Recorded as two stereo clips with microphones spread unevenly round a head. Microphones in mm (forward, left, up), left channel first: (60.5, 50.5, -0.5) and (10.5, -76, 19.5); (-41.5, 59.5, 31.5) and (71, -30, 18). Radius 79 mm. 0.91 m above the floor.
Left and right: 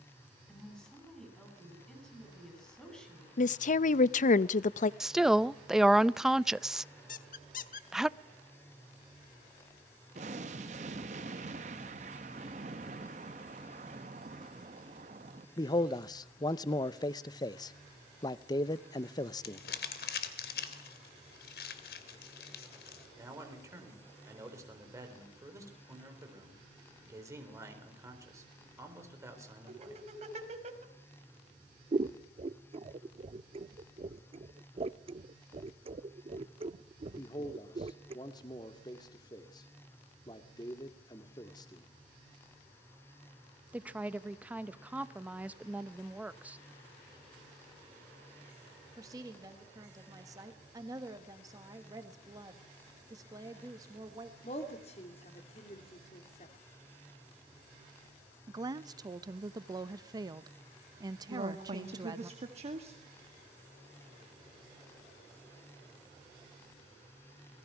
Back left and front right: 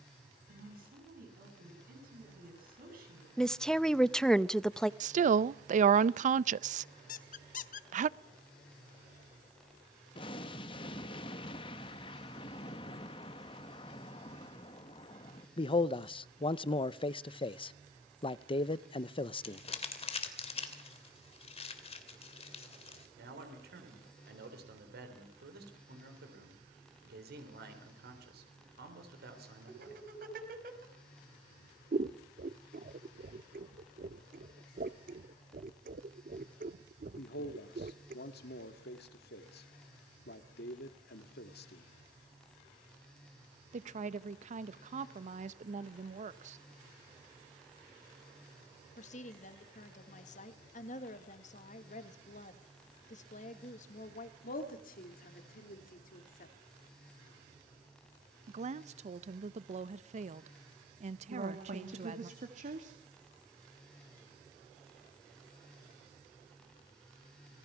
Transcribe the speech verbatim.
Miss Terry returned to the place. Still, they are unconscious. How... Behold us, once more face to face, like David and the Philistine. Now on returning, I noticed on the bed in the furthest corner of the room, Gazim lying unconscious, almost without sign of life. Behold us, once more face to face, like David and the Philistine. They tried every kind of compromise, but none of them works. Proceeding then the current of my sight, another of them saw I, red as blood, display a goose more white. Multitudes have a tendency to accept. A glance told him that the blow had failed, and terror changed to admiration. The scriptures?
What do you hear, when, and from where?
0.5 s a woman speaking: 15° right, 8 m
3.4 s a woman speaking: 55° left, 0.5 m
5.0 s a woman speaking: 20° right, 0.5 m
7.1 s a squeak: 115° left, 0.8 m
10.2 s an explosion: 160° right, 1.1 m
15.6 s a man speaking: 100° left, 0.6 m
19.4 s crumpling: 90° left, 2.5 m
23.2 s a man speaking: 40° right, 4 m
29.7 s laughter: 75° right, 4.5 m
31.9 s scissors: 75° right, 0.6 m
37.1 s a man speaking: 135° left, 1.8 m
43.7 s a woman speaking: 30° right, 1.0 m
49.0 s a woman speaking: 175° left, 1.7 m
54.4 s a woman speaking: 115° left, 3 m
58.5 s a woman speaking: 50° right, 0.7 m
61.3 s a woman speaking: 70° right, 2 m